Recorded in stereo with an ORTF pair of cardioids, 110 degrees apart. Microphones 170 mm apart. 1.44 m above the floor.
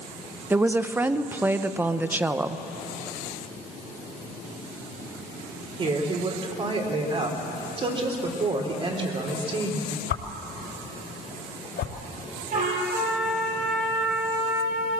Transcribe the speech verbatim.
There was a friend who played upon the cello. Here he worked quietly enough, till just before he entered on his team.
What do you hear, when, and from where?
0.5 s a woman speaking: 10° right, 1.0 m
5.8 s a woman speaking: 35° right, 4 m
10.1 s a whoosh: 65° left, 5.5 m
12.5 s a trumpet: 55° right, 8 m